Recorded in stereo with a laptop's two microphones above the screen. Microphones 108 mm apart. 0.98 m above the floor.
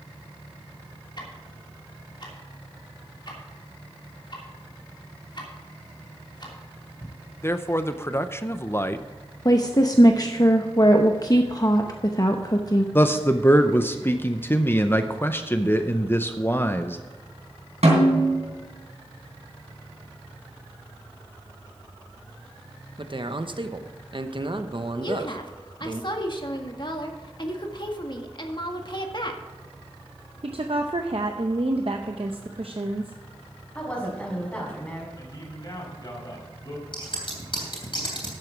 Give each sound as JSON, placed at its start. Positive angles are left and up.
{"t": 1.2, "sound": "ticking", "side_deg": 45, "distance_m": 3.0}
{"t": 7.4, "sound": "a man speaking", "side_deg": 25, "distance_m": 0.5}
{"t": 9.4, "sound": "a woman speaking", "side_deg": 35, "distance_m": 0.8}
{"t": 12.9, "sound": "a man speaking", "side_deg": 20, "distance_m": 0.5}
{"t": 17.8, "sound": "a snare drum", "side_deg": -80, "distance_m": 3.0}
{"t": 23.0, "sound": "a man speaking", "side_deg": -50, "distance_m": 0.9}
{"t": 25.0, "sound": "a woman speaking", "side_deg": 45, "distance_m": 1.6}
{"t": 30.4, "sound": "a woman speaking", "side_deg": -60, "distance_m": 0.7}
{"t": 33.8, "sound": "a woman speaking", "side_deg": 20, "distance_m": 4.0}
{"t": 35.2, "sound": "a man speaking", "side_deg": 40, "distance_m": 5.5}
{"t": 36.9, "sound": "scissors", "side_deg": 50, "distance_m": 3.0}